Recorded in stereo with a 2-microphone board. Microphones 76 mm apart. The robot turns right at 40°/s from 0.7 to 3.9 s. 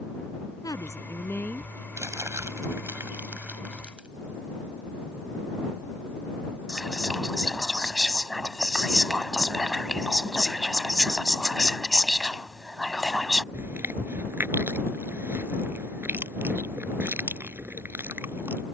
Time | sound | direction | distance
0.6 | a woman speaking | 120° left | ?
2.0 | crumpling | 40° right (ahead or behind) | ?
6.7 | whispering | 5° left (ahead or behind) | ?
13.5 | chewing | 30° right (ahead or behind) | ?